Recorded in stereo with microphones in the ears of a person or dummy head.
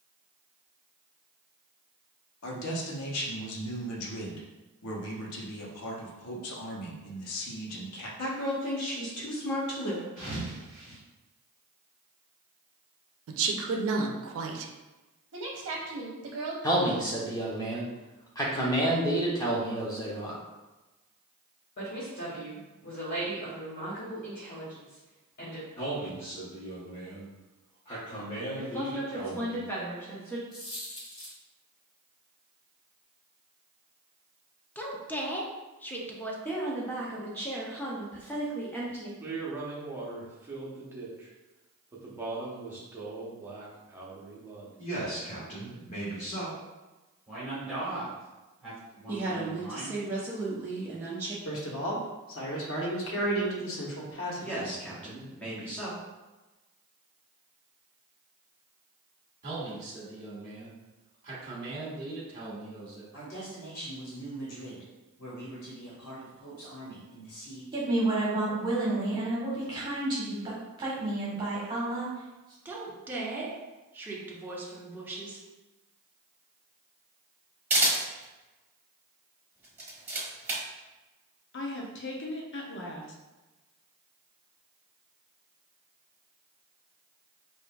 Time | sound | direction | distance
2.4 | a man speaking | 90° left | 1.0 m
8.2 | a woman speaking | 65° left (ahead or behind) | 1.2 m
10.2 | a thud | 15° left (ahead or behind) | 1.1 m
13.3 | a woman speaking | 75° right (ahead or behind) | 0.7 m
15.3 | a woman speaking | 85° right | 0.8 m
16.6 | a man speaking | 20° left (ahead or behind) | 0.8 m
21.8 | a woman speaking | 50° left (ahead or behind) | 1.8 m
25.8 | a man speaking | 25° left (ahead or behind) | 1.0 m
28.6 | a woman speaking | 10° left (ahead or behind) | 0.6 m
30.5 | a dropped coin | 20° left (ahead or behind) | 1.0 m
34.8 | a woman speaking | 10° left (ahead or behind) | 0.6 m
36.5 | a woman speaking | 10° left (ahead or behind) | 0.7 m
39.2 | a man speaking | 15° right (ahead or behind) | 0.9 m
44.8 | a man speaking | 40° left (ahead or behind) | 1.8 m
47.3 | a man speaking | 5° right (ahead or behind) | 1.9 m
49.1 | a woman speaking | 15° right (ahead or behind) | 0.7 m
51.5 | a man speaking | 70° left (ahead or behind) | 1.2 m
54.4 | a man speaking | 10° left (ahead or behind) | 1.2 m
59.4 | a man speaking | 40° right (ahead or behind) | 1.3 m
63.1 | a man speaking | 70° left (ahead or behind) | 1.4 m
67.7 | a woman speaking | 25° right (ahead or behind) | 1.3 m
72.7 | a woman speaking | 10° right (ahead or behind) | 0.9 m
77.7 | a camera shutter | 10° right (ahead or behind) | 1.3 m
81.5 | a woman speaking | 55° left (ahead or behind) | 0.7 m